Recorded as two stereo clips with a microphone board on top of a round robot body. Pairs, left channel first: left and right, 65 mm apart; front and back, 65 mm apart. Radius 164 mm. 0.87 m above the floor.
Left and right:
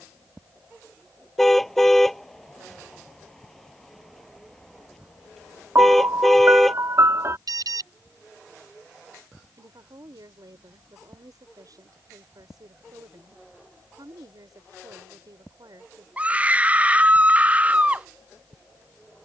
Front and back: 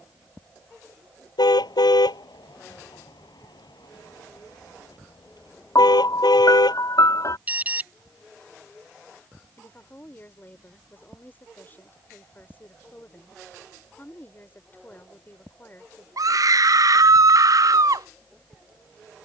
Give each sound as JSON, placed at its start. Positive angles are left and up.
{"t": 1.4, "sound": "a car horn", "azimuth_deg": 5}
{"t": 5.8, "sound": "a piano", "azimuth_deg": -40}
{"t": 7.5, "sound": "an alarm", "azimuth_deg": -115}
{"t": 9.6, "sound": "a woman speaking", "azimuth_deg": -60}
{"t": 16.2, "sound": "a scream", "azimuth_deg": -160}